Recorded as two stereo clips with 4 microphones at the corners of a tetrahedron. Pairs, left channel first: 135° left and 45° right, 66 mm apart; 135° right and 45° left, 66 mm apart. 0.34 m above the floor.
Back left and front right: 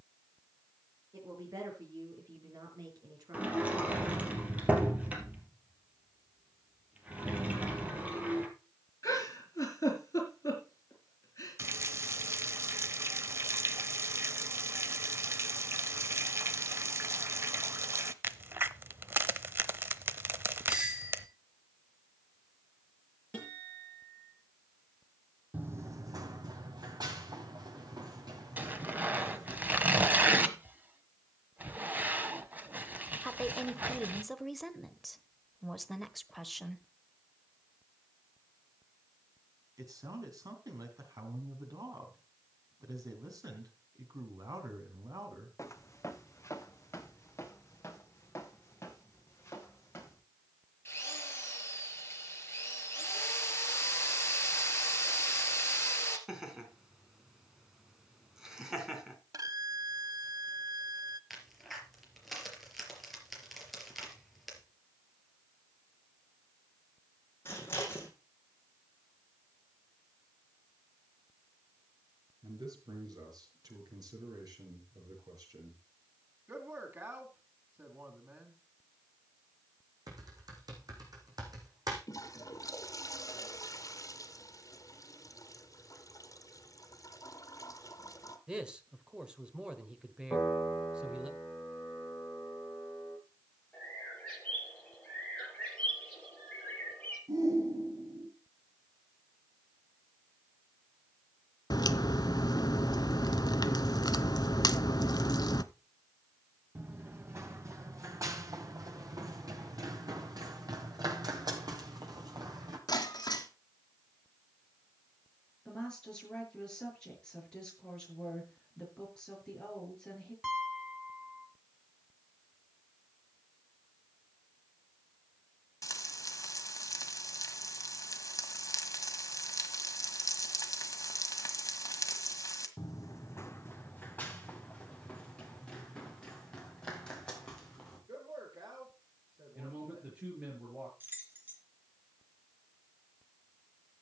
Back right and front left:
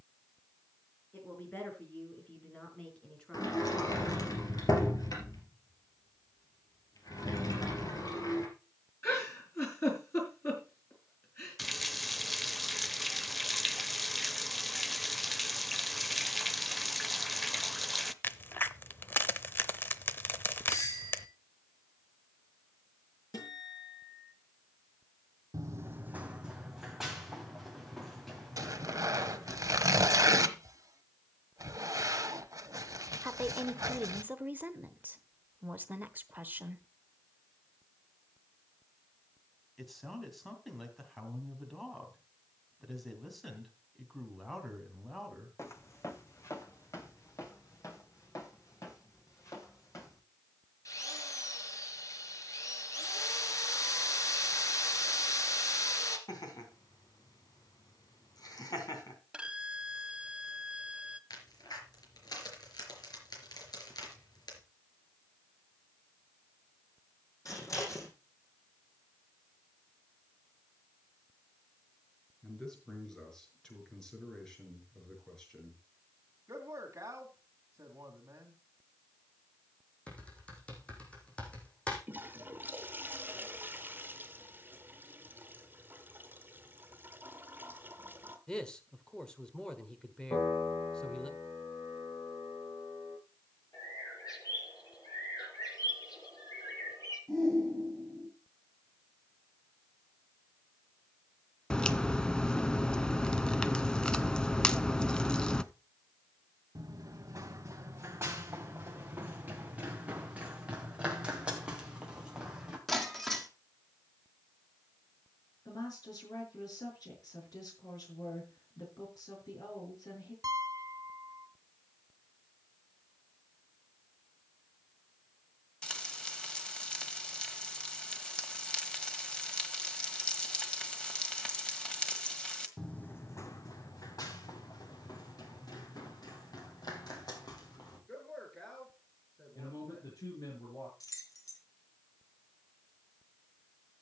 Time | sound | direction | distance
1.1 | a woman speaking | 75° right | 4.5 m
3.3 | a sliding door | 110° right | 3 m
9.0 | a giggle | 175° left | 5 m
11.6 | a running tap | 50° right | 0.7 m
18.2 | a crack | 90° right | 0.6 m
20.7 | a doorbell | 120° right | 3.5 m
23.3 | a guitar | 155° right | 9.5 m
25.5 | running footsteps | 20° left | 0.7 m
28.6 | tearing paper | 15° left | 1.0 m
33.2 | a woman speaking | 45° left | 1.0 m
39.8 | a man speaking | 50° right | 3.5 m
45.6 | footsteps | straight behind | 1.2 m
50.9 | a drill | 170° right | 2 m
56.3 | laughter | 125° right | 3.5 m
59.3 | a violin | 30° right | 0.6 m
61.3 | a crack | 135° right | 4.5 m
67.5 | scissors | 170° right | 4.5 m
72.4 | a man speaking | 55° right | 6.5 m
76.5 | a man speaking | straight ahead | 3 m
80.1 | typing on a keyboard | 65° right | 4 m
82.1 | a toilet flushing | 105° left | 1.4 m
88.5 | a man speaking | 90° right | 1.4 m
90.3 | a piano | 150° right | 7.5 m
93.7 | a bird | 155° right | 9.5 m
97.3 | a shout | 55° right | 3 m
101.7 | a crack | 145° left | 0.6 m
106.8 | running footsteps | 10° left | 1.7 m
112.9 | breaking glass | 135° left | 1.7 m
115.7 | a woman speaking | 145° right | 6 m
120.4 | a piano | 30° left | 1.7 m
125.8 | frying | 150° left | 1.7 m
132.8 | running footsteps | 145° left | 0.6 m
138.1 | a man speaking | 55° right | 7.5 m
139.6 | a man speaking | 120° right | 5 m
141.0 | keys jangling | 105° right | 3 m